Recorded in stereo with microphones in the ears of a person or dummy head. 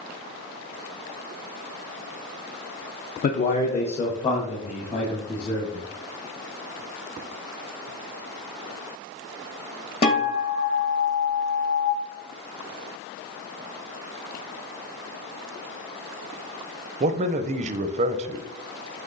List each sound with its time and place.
3.2 s a man speaking: 40° left (ahead or behind), 0.7 m; by 5.8 s 25° left (ahead or behind), 2.5 m
10.0 s a guitar: 30° left (ahead or behind), 1.6 m
17.0 s a man speaking: 35° right (ahead or behind), 0.6 m